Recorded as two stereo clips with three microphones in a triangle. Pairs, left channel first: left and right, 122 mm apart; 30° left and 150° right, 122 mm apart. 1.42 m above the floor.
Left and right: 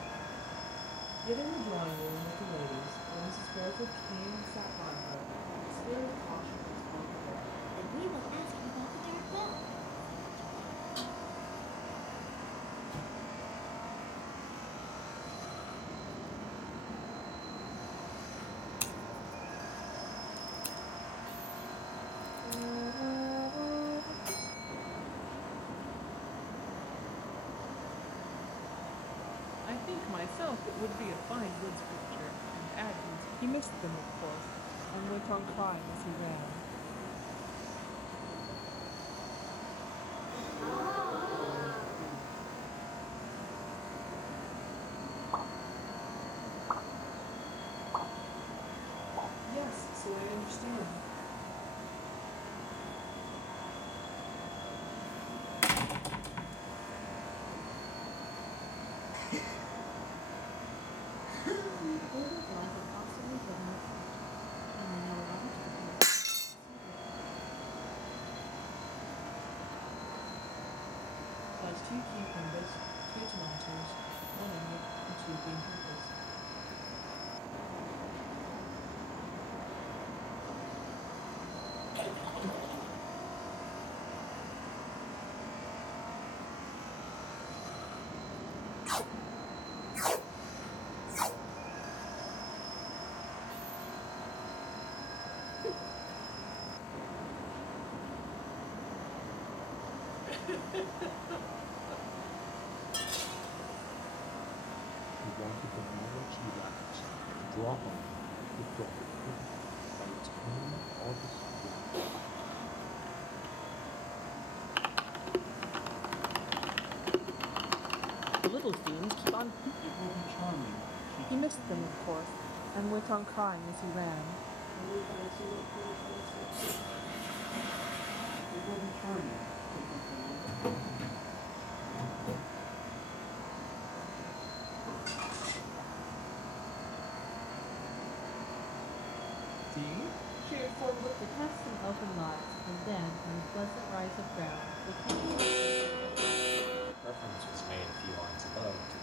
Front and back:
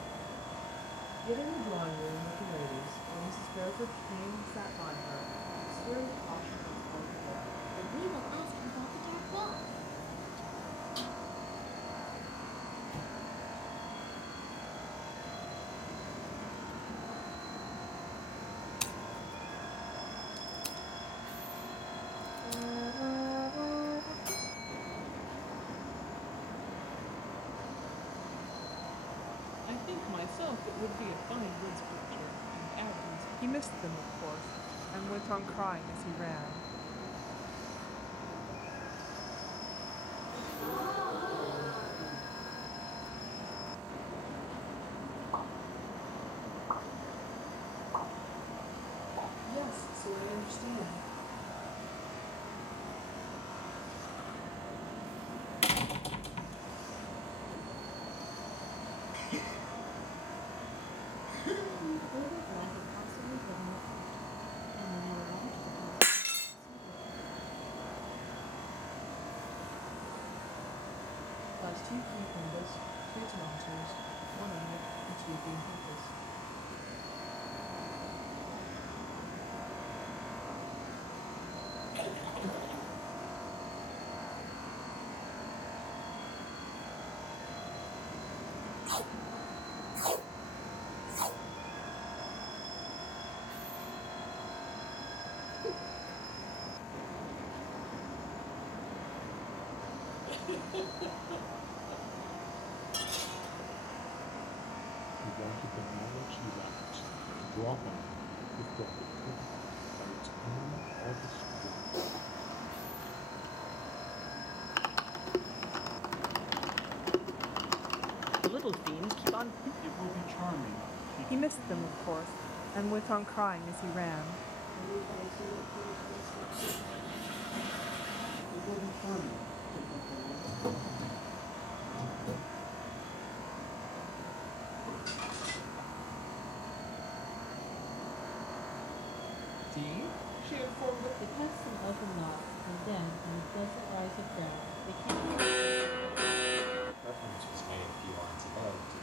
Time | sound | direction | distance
1.2 | a woman speaking | 125° right | 2.5 m
7.8 | a woman speaking | 105° right | 2 m
11.0 | a snare drum | 25° right | 8 m
12.9 | an explosion | 45° right | 7.5 m
18.8 | scissors | 45° right | 1.3 m
22.4 | a flute | 90° right | 1.0 m
24.2 | a bell | 15° right | 9 m
29.6 | a woman speaking | 165° right | 1.4 m
33.4 | a woman speaking | 115° left | 0.5 m
40.3 | a gasp | 10° right | 5.5 m
45.3 | a pop | 160° right | 2 m
49.4 | a woman speaking | 110° right | 3 m
55.6 | a door slam | 25° left | 1.3 m
59.1 | a gasp | 25° left | 2.5 m
62.0 | a woman speaking | 140° right | 4 m
66.0 | breaking glass | 100° right | 0.5 m
71.6 | a woman speaking | 90° right | 2.5 m
81.9 | a splash | 130° right | 2.5 m
88.9 | tape being pulled | 175° left | 0.9 m
95.6 | a giggle | 170° right | 1.2 m
100.2 | a giggle | 10° left | 2 m
102.9 | dishes clattering | 135° right | 4 m
105.2 | a man speaking | 45° left | 0.8 m
111.9 | typing on a keyboard | 25° right | 0.6 m
118.4 | a man speaking | 130° left | 0.5 m
119.8 | a man speaking | 120° left | 2 m
121.3 | a woman speaking | 40° right | 0.6 m
124.8 | a woman speaking | 15° right | 3.5 m
126.5 | a toilet flushing | 15° right | 9.5 m
128.5 | a man speaking | 20° right | 2 m
130.4 | a drawer | 165° left | 1.1 m
134.9 | crumpling | 25° right | 5 m
139.7 | a woman speaking | 155° right | 3.5 m
141.2 | a woman speaking | 25° left | 0.9 m
145.1 | an alarm | 75° right | 1.3 m
147.0 | a man speaking | 175° left | 3.5 m